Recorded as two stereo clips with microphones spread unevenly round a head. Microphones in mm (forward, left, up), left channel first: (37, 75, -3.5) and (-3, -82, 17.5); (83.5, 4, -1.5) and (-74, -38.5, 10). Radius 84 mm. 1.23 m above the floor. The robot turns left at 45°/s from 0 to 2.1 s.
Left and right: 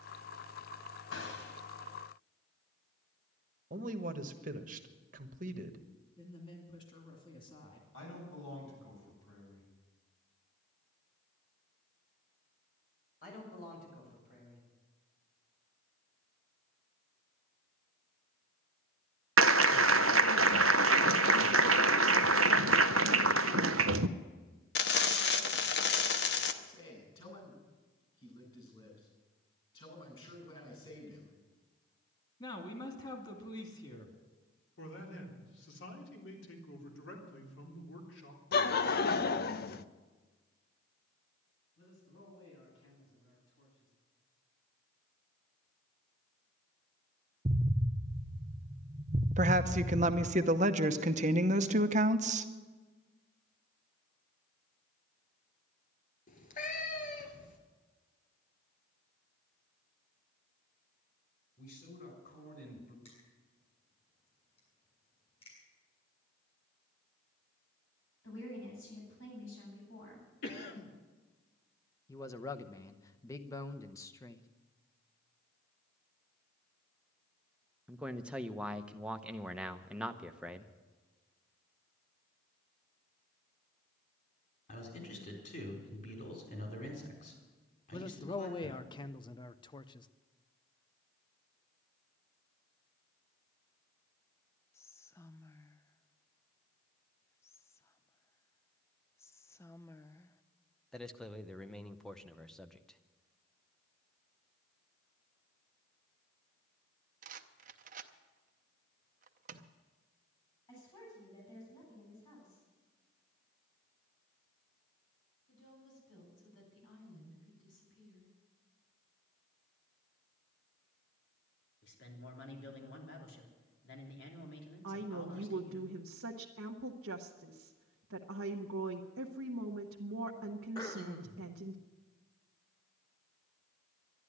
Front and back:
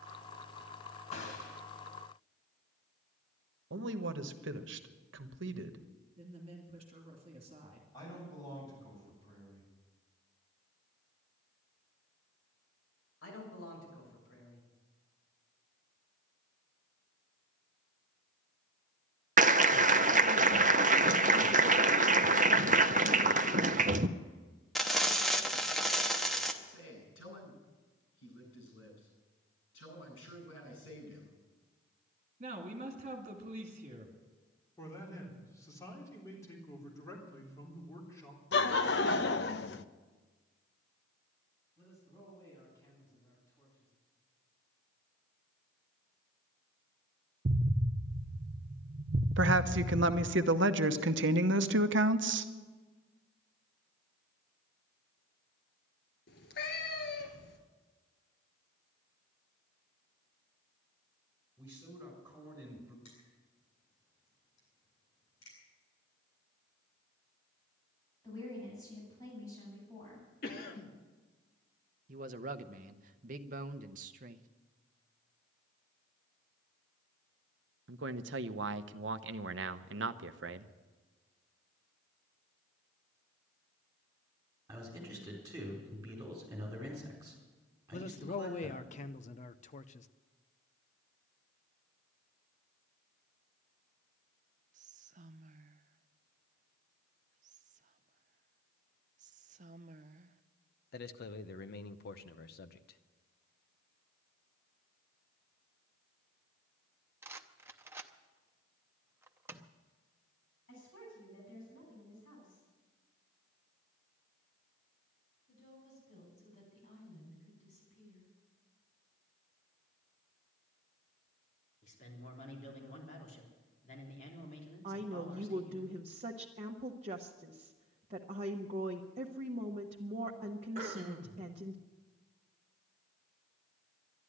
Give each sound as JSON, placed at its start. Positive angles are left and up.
{"t": 1.1, "sound": "a gunshot", "azimuth_deg": 70, "distance_m": 3.0}
{"t": 3.7, "sound": "a man speaking", "azimuth_deg": -150, "distance_m": 1.2}
{"t": 6.2, "sound": "a woman speaking", "azimuth_deg": 135, "distance_m": 2.5}
{"t": 7.9, "sound": "a man speaking", "azimuth_deg": 85, "distance_m": 8.5}
{"t": 13.2, "sound": "a man speaking", "azimuth_deg": 35, "distance_m": 6.5}
{"t": 19.4, "sound": "a clap", "azimuth_deg": -120, "distance_m": 0.5}
{"t": 24.8, "sound": "frying", "azimuth_deg": 105, "distance_m": 1.0}
{"t": 26.6, "sound": "a man speaking", "azimuth_deg": 15, "distance_m": 9.0}
{"t": 32.4, "sound": "a man speaking", "azimuth_deg": 140, "distance_m": 2.5}
{"t": 34.8, "sound": "a man speaking", "azimuth_deg": 90, "distance_m": 3.5}
{"t": 38.5, "sound": "laughter", "azimuth_deg": 45, "distance_m": 0.9}
{"t": 41.8, "sound": "a man speaking", "azimuth_deg": 90, "distance_m": 9.0}
{"t": 47.5, "sound": "an explosion", "azimuth_deg": -160, "distance_m": 0.6}
{"t": 49.4, "sound": "a woman speaking", "azimuth_deg": -155, "distance_m": 0.8}
{"t": 56.3, "sound": "a cat meowing", "azimuth_deg": 35, "distance_m": 2.0}
{"t": 61.6, "sound": "a man speaking", "azimuth_deg": 120, "distance_m": 6.0}
{"t": 63.0, "sound": "crushing", "azimuth_deg": 20, "distance_m": 8.5}
{"t": 68.2, "sound": "a woman speaking", "azimuth_deg": 85, "distance_m": 9.0}
{"t": 70.4, "sound": "a cough", "azimuth_deg": 55, "distance_m": 2.0}
{"t": 72.1, "sound": "a man speaking", "azimuth_deg": 145, "distance_m": 0.8}
{"t": 77.9, "sound": "a man speaking", "azimuth_deg": 170, "distance_m": 0.8}
{"t": 84.7, "sound": "a man speaking", "azimuth_deg": 120, "distance_m": 4.5}
{"t": 87.9, "sound": "a man speaking", "azimuth_deg": 30, "distance_m": 0.6}
{"t": 94.7, "sound": "whispering", "azimuth_deg": 145, "distance_m": 0.6}
{"t": 100.9, "sound": "a man speaking", "azimuth_deg": -10, "distance_m": 0.7}
{"t": 107.2, "sound": "a rattle", "azimuth_deg": -95, "distance_m": 0.8}
{"t": 110.7, "sound": "a woman speaking", "azimuth_deg": 15, "distance_m": 8.5}
{"t": 115.5, "sound": "a woman speaking", "azimuth_deg": 65, "distance_m": 8.5}
{"t": 121.8, "sound": "a man speaking", "azimuth_deg": 65, "distance_m": 3.5}
{"t": 124.8, "sound": "a woman speaking", "azimuth_deg": -115, "distance_m": 1.0}
{"t": 130.8, "sound": "throat clearing", "azimuth_deg": 145, "distance_m": 1.6}